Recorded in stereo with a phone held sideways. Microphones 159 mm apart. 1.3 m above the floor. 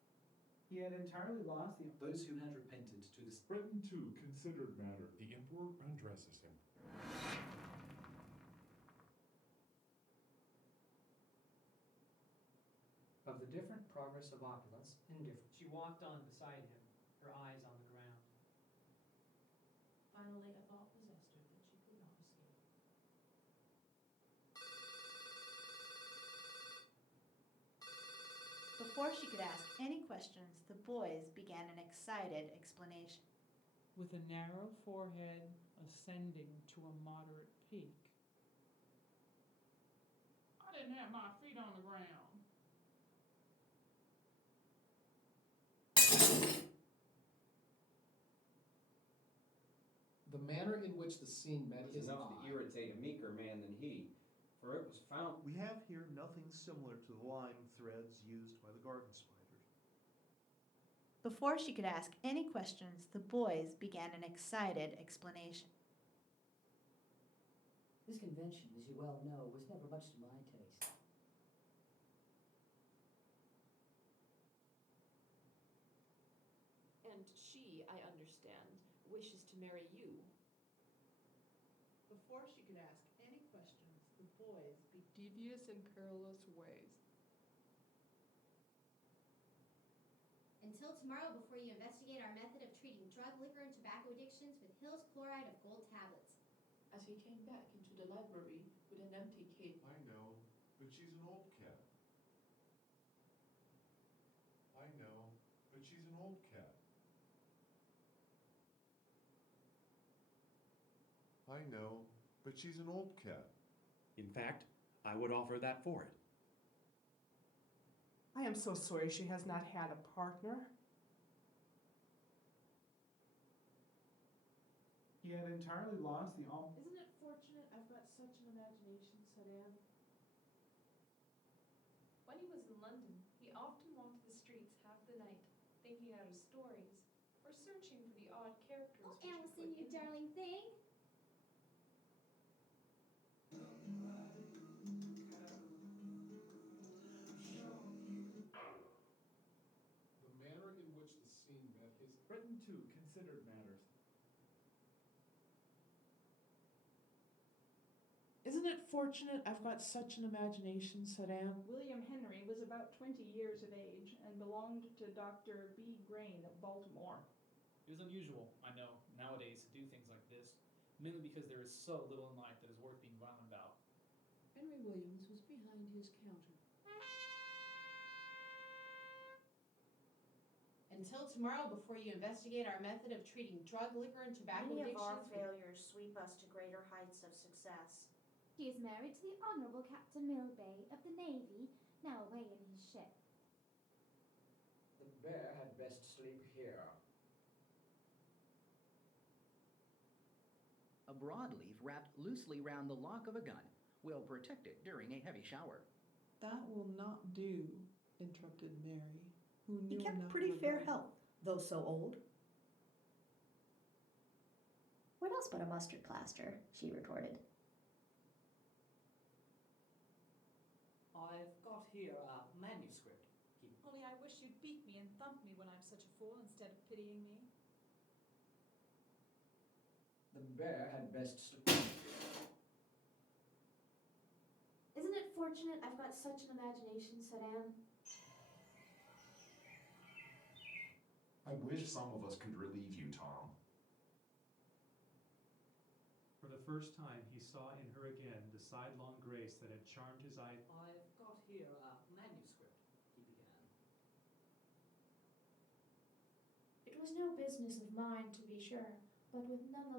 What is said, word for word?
He had entirely lost the... Those who had repented to this... Breton too considered matter. The emperor undresses him. Of the different progress of opulence in different... She walked on beside him, her eyes on the ground. Finally, a thought possessed her that she could not escape. Before she could ask any questions, the boys began an excited explanation. With a narrow forehead ascending to a moderate peak. I didn't have my feet on the ground. The manner in which the scene met his eye enough to irritate a meeker man than he, for it was found... We have here nothing similar to the line threads used by the garden spiders. Before she could ask any questions, the boys began an excited explanation. This convention, as you well know, was never much to my taste. And she, I understand, wishes to marry you. Before she could ask any questions, the boys began devious and perilous ways. Until tomorrow, before you investigate our method of treating drug, liquor, and tobacco addictions with Hill's chloride of gold tablets. As he came back into the library with an empty case. I know, but she's an old cat. I know, but she's an old cat. I know, but she's an old cat. In fact, I would offer that for it. I am so sorry she has not had a partner. He had entirely lost the all. Isn't it fortunate I've got such an imagination, said Anne. When he was in London, he often walked the streets half the night, thinking out his stories, or searching for the odd characters. Oh, Allison, you darling thing. The manner in which the scene met his... Breton too considered matters. Isn't it fortunate I've got such an imagination, said Anne. William Henry was about twenty years of age and belonged to Doctor B. Grain of Baltimore. It was unusual, I know, nowadays to do things like this, mainly because there is so little in life that is worth being violent about. Henry Williams was behind his counter. Until tomorrow, before you investigate our method of treating drug, liquor, and tobacco addictions... Many of our failures sweep us to greater heights of success. He is married to the Honourable Captain Millbay of the Navy, now away in his ship. The bear had best sleep here. A broadleaf wrapped loosely round the lock of a gun will protect it during a heavy shower. That will not do, interrupted Mary, who knew He kept pretty fair health, though so old. What else but a mustard plaster, she retorted. I've got here a manuscript. Keep. Only I wish you'd beat me and thump me when I'm such a fool instead of pitying me. The bear had best sleep. Isn't it fortunate I've got such an imagination, said Anne. I wish some of us could relieve you, Tom. For the first time, he saw in her again the sidelong grace that had charmed his eye. I've got here a manuscript, he began. It was no business of mine, to be sure, but with none the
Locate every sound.
0.7 s a man speaking: 85° left, 1.3 m; by 1.9 s 80° left, 2 m
2.0 s a man speaking: centre (ahead or behind), 1.7 m
3.5 s a man speaking: 75° left (ahead or behind), 1.7 m
5.2 s a man speaking: 60° right (ahead or behind), 0.7 m
6.8 s a whoosh: centre (ahead or behind), 0.6 m
13.2 s a man speaking: 65° left (ahead or behind), 1.6 m
15.5 s a man speaking: 65° left (ahead or behind), 2.5 m
20.1 s a woman speaking: 75° left (ahead or behind), 2.5 m
24.6 s a ringtone: 25° left (ahead or behind), 0.8 m
28.8 s a woman speaking: centre (ahead or behind), 0.7 m
34.0 s a woman speaking: 40° left (ahead or behind), 0.6 m
40.6 s a woman speaking: 40° right (ahead or behind), 1.1 m
46.0 s breaking glass: 30° left (ahead or behind), 1.5 m
50.3 s a man speaking: 30° left (ahead or behind), 1.4 m
51.8 s a man speaking: 60° left (ahead or behind), 1.9 m
55.4 s a man speaking: 20° right (ahead or behind), 0.5 m
61.2 s a woman speaking: centre (ahead or behind), 0.5 m
68.1 s a man speaking: 50° left (ahead or behind), 1.4 m
70.8 s a pop: 60° right (ahead or behind), 0.7 m
77.0 s a woman speaking: 45° right (ahead or behind), 0.7 m
82.1 s a woman speaking: 80° left, 2.5 m
85.2 s a woman speaking: 5° left (ahead or behind), 0.7 m
90.6 s a woman speaking: 75° left (ahead or behind), 2 m
96.9 s a woman speaking: 60° left (ahead or behind), 3 m
99.8 s a man speaking: 35° left (ahead or behind), 2.5 m
104.7 s a man speaking: 65° left (ahead or behind), 3 m
111.5 s a man speaking: 25° left (ahead or behind), 0.5 m
114.2 s a man speaking: 70° left (ahead or behind), 0.5 m
118.3 s a woman speaking: 25° left (ahead or behind), 0.6 m
125.2 s a man speaking: 40° left (ahead or behind), 1.5 m
126.8 s a woman speaking: 85° left, 1.4 m
132.3 s a woman speaking: 5° left (ahead or behind), 2 m
139.0 s a woman speaking: 70° left (ahead or behind), 2 m
143.5 s a guitar: 55° left (ahead or behind), 1.9 m
148.5 s a clunk: 25° left (ahead or behind), 1.1 m
150.2 s a man speaking: 60° left (ahead or behind), 2.5 m
152.3 s a man speaking: 65° left (ahead or behind), 1.7 m
158.4 s a woman speaking: 55° left (ahead or behind), 0.6 m
161.7 s a woman speaking: 25° left (ahead or behind), 0.6 m
167.9 s a man speaking: 45° right (ahead or behind), 0.9 m
174.6 s a woman speaking: 75° left (ahead or behind), 1.1 m
176.8 s a trumpet: 35° right (ahead or behind), 0.7 m
180.9 s a woman speaking: 45° left (ahead or behind), 1.4 m
184.5 s a woman speaking: 15° left (ahead or behind), 1.7 m
188.6 s a woman speaking: 30° right (ahead or behind), 0.5 m
195.0 s a man speaking: 60° left (ahead or behind), 3 m
201.1 s a man speaking: 5° right (ahead or behind), 0.5 m
206.4 s a woman speaking: 35° right (ahead or behind), 0.6 m
209.9 s a woman speaking: 45° right (ahead or behind), 0.7 m
215.2 s a woman speaking: 20° right (ahead or behind), 0.7 m
221.1 s a man speaking: 50° left (ahead or behind), 1.2 m
223.8 s a woman speaking: 30° right (ahead or behind), 0.9 m
230.3 s a man speaking: 55° left (ahead or behind), 2 m
231.7 s breaking glass: 80° left, 2 m
234.9 s a woman speaking: 20° left (ahead or behind), 1.8 m
238.1 s a bird: 45° left (ahead or behind), 2 m
241.4 s a man speaking: centre (ahead or behind), 2 m
246.4 s a man speaking: 25° right (ahead or behind), 1.4 m
250.7 s a man speaking: 80° left, 2 m
256.9 s a woman speaking: 55° left (ahead or behind), 1.6 m